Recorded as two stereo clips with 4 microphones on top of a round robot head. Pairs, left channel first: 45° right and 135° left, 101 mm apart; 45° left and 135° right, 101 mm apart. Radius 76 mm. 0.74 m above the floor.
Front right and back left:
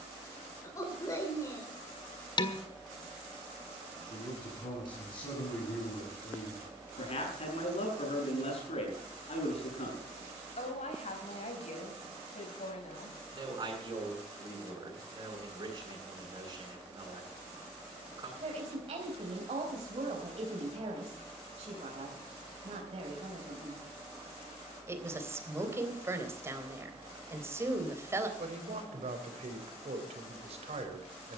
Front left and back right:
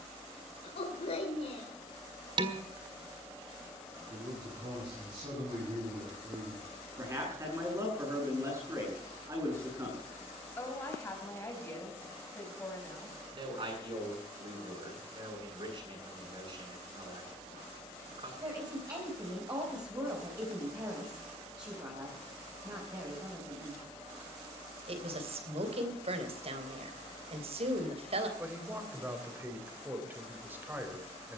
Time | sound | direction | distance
0.6 | a woman speaking | 15° left | 2.5 m
2.4 | dishes clattering | 90° right | 1.4 m
4.1 | a man speaking | 90° right | 8.5 m
7.0 | a man speaking | 70° right | 7.5 m
10.6 | a woman speaking | 25° right | 5 m
13.3 | a man speaking | 175° right | 8.5 m
18.4 | a woman speaking | 170° left | 4 m
24.9 | a woman speaking | 160° right | 3.5 m
28.4 | a man speaking | 155° left | 4 m